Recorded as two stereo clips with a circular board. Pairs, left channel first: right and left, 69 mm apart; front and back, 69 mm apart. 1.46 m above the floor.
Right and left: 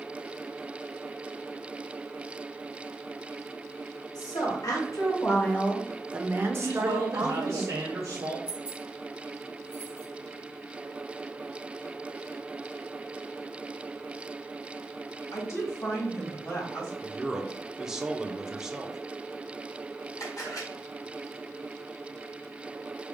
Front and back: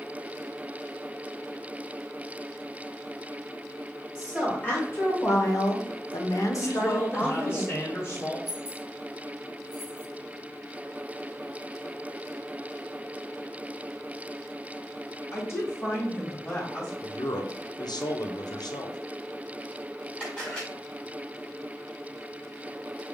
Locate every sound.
4.2 s a woman speaking: 70° right, 1.8 m; by 7.6 s 65° left, 1.7 m
6.6 s a man speaking: 50° left, 0.9 m
8.5 s keys jangling: 20° right, 1.8 m
15.3 s a woman speaking: 45° right, 2 m
17.0 s a man speaking: 5° left, 0.7 m
20.2 s a camera shutter: 70° right, 2.0 m